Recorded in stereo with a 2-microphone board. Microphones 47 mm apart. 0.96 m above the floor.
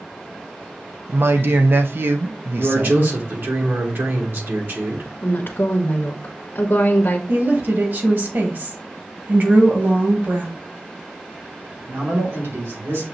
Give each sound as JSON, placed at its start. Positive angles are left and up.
{"t": 1.1, "sound": "a man speaking", "side_deg": -55, "distance_m": 0.7}
{"t": 2.6, "sound": "a man speaking", "side_deg": -55, "distance_m": 1.3}
{"t": 5.2, "sound": "a woman speaking", "side_deg": 45, "distance_m": 0.9}
{"t": 7.3, "sound": "a woman speaking", "side_deg": -50, "distance_m": 1.6}
{"t": 11.9, "sound": "a man speaking", "side_deg": -75, "distance_m": 3.5}